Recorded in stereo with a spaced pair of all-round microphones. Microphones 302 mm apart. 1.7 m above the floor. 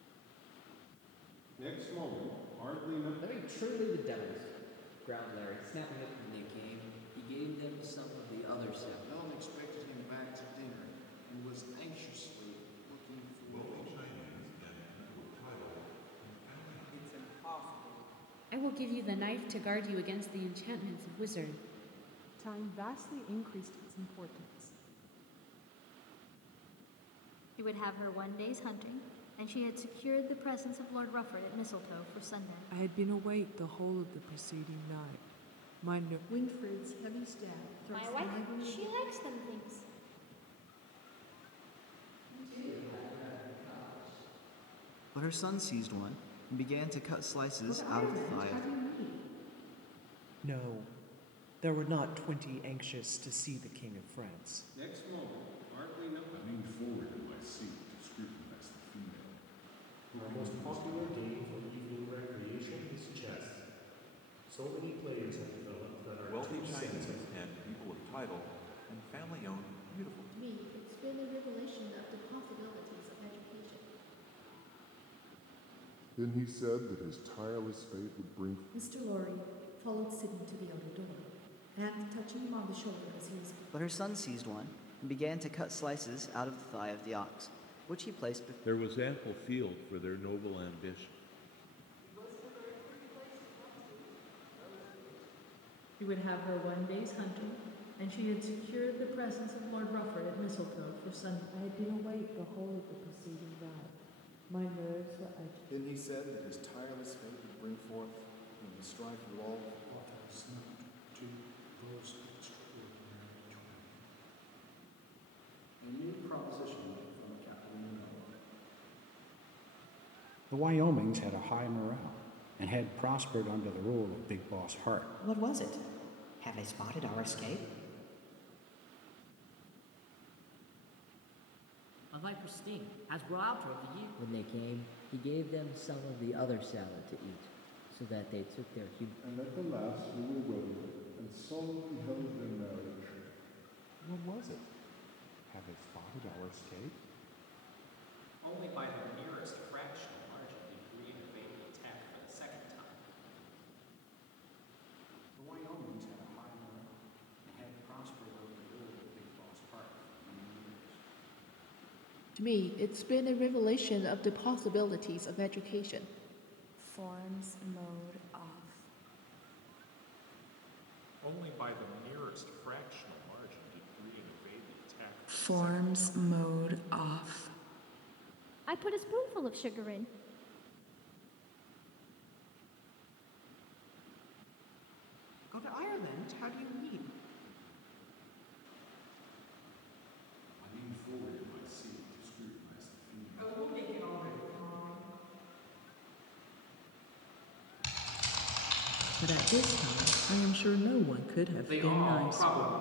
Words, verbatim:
Next moment, hardly enough. I think truly the Devils, growled Larry, snapping up from the game. He gave them some of the other stuff. No one expected him back to dinner and was anxiously looking for local Chinese get into a title. It's impossible. I will give you the knife to guard you against the enchantments of wizard. Time vastly increased its importance. He would have her one day's hunting, and she had secured the presence of Lord Rufford at Mistletoe for Sunday. I had been awake the whole of the preceding night. My ner- Winfred's heavy stab. My wife, she likes them things. But her son seized one and began to cut slices out of the thigh. No, there were not twenty anxious to see the King of France. Next moment, hardly enough. I leaned forward in my seat to scrutinize the female. Our most popular game for evening recreation is chess. So many players have developed that are wealthy Chinese and people with title and family-owned beautiful. To me, it's been a revelation of the possibilities of education. Then he said that his tireless fate would bring. Mister Lorry followed Sidney to the outer door, and touching him on the shoulder as he was. But her son seized one and began to cut slices out of the thigh of the ox, which he placed before. There was ample field for their noble ambition. He would have her one day's hunting, and she had secured the presence of Lord Rufford at Mistletoe for Sunday. I had been awake the whole of the preceding night. My nerves were agitated. Then he said that his tireless fate would bring forth in the strife of all what has not to those extraordinary twin. A new proposition from Captain Miller. The Wyomings had a high morale and had prospered under the rule of Big Boss Hart. What was it? Have they spotted our escape? A viper's sting, as Grout drove the year. When they came, he gave them some of the other salad to eat, so that they took their hue. And at the last we were wedded, and solemnly held their marriage. What was it? Have they spotted our escape? Only by the nearest fraction margin did we evade the attack for the second time. The Wyomings had a high morale and had prospered over the rule of Big Boss Hart for many years. To me, it's been a revelation of the possibilities of education. Forms mode off. Only by the nearest fractional margin did Green evade the attack. Forms mode off. I put a spoonful of sugar in. Go to Ireland? How do you mean? I leaned forward in my seat to scrutinize the female. Oh, we'll make it all right. But at this time, I am sure no one could have they been nice.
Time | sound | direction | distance
1.6 | a man speaking | 5° right (ahead or behind) | 4 m
3.2 | a man speaking | 25° left (ahead or behind) | 1.8 m
6.2 | a man speaking | 65° left (ahead or behind) | 3 m
9.1 | a man speaking | 60° left (ahead or behind) | 3.5 m
13.4 | a man speaking | 70° left (ahead or behind) | 6.5 m
16.9 | a woman speaking | 10° left (ahead or behind) | 4 m
18.5 | a woman speaking | 30° right (ahead or behind) | 1.2 m
22.4 | a woman speaking | 5° left (ahead or behind) | 0.7 m
27.6 | a woman speaking | 70° left (ahead or behind) | 0.9 m
32.7 | a woman speaking | 70° right (ahead or behind) | 0.5 m
36.3 | a woman speaking | 50° left (ahead or behind) | 2 m
37.9 | a woman speaking | 20° right (ahead or behind) | 1.8 m
42.3 | a woman speaking | 70° right (ahead or behind) | 6.5 m
45.1 | a man speaking | 65° left (ahead or behind) | 0.8 m
47.7 | a woman speaking | 70° left (ahead or behind) | 2.0 m
50.4 | a woman speaking | 25° right (ahead or behind) | 1.0 m
54.8 | a man speaking | 45° right (ahead or behind) | 3 m
56.3 | a man speaking | 45° left (ahead or behind) | 2.5 m
60.2 | a man speaking | 15° right (ahead or behind) | 5.5 m
66.2 | a man speaking | 5° left (ahead or behind) | 2.5 m
70.3 | a woman speaking | 40° right (ahead or behind) | 2.5 m
76.2 | a man speaking | 15° right (ahead or behind) | 0.8 m
78.7 | a woman speaking | 45° right (ahead or behind) | 2.5 m
83.7 | a man speaking | centre (ahead or behind) | 1.0 m
88.7 | a man speaking | 35° left (ahead or behind) | 0.6 m
92.0 | a woman speaking | 10° right (ahead or behind) | 5.5 m
96.0 | a woman speaking | 40° left (ahead or behind) | 1.9 m
101.5 | a woman speaking | 5° right (ahead or behind) | 1.9 m
105.7 | a man speaking | 15° left (ahead or behind) | 2.5 m
109.8 | a man speaking | 60° right (ahead or behind) | 3.5 m
115.8 | a man speaking | 55° left (ahead or behind) | 4.5 m
120.5 | a man speaking | 25° right (ahead or behind) | 1.0 m
125.2 | a man speaking | 25° left (ahead or behind) | 2 m
132.1 | a man speaking | 50° right (ahead or behind) | 1.4 m
134.2 | a man speaking | 40° left (ahead or behind) | 0.7 m
139.2 | a man speaking | 10° right (ahead or behind) | 2.5 m
144.0 | a man speaking | 25° left (ahead or behind) | 1.0 m
148.4 | a man speaking | 85° right | 3.5 m
155.4 | a man speaking | centre (ahead or behind) | 5 m
162.4 | a woman speaking | 30° left (ahead or behind) | 0.7 m
166.8 | a woman speaking | 10° right (ahead or behind) | 1.4 m
171.2 | a man speaking | 70° right (ahead or behind) | 1.6 m
175.3 | a woman speaking | 50° right (ahead or behind) | 0.8 m
178.7 | a woman speaking | 5° right (ahead or behind) | 0.5 m
185.5 | a woman speaking | 65° left (ahead or behind) | 1.5 m
190.6 | a man speaking | 80° right | 4.5 m
193.4 | a woman speaking | 85° left | 8.5 m
197.8 | typing on a keyboard | 75° left (ahead or behind) | 4 m
199.2 | a woman speaking | 50° left (ahead or behind) | 1.0 m
201.7 | a man speaking | 60° right (ahead or behind) | 3.5 m